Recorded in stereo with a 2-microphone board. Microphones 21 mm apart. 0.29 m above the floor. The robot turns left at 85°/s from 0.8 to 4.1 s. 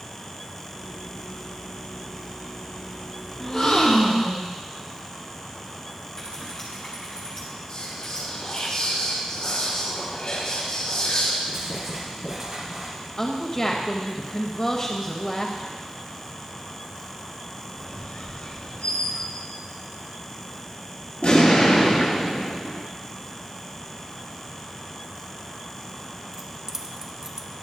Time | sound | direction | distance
3.4 | a gasp | 160° left | 2.5 m
6.1 | typing on a keyboard | 45° left (ahead or behind) | 3.5 m
7.7 | whispering | 65° left (ahead or behind) | 3.5 m
11.4 | writing | 15° right (ahead or behind) | 5 m
13.2 | a woman speaking | 25° left (ahead or behind) | 1.2 m
17.8 | a squeak | 70° left (ahead or behind) | 1.9 m
21.2 | an explosion | 70° left (ahead or behind) | 3 m
26.3 | keys jangling | 25° right (ahead or behind) | 1.0 m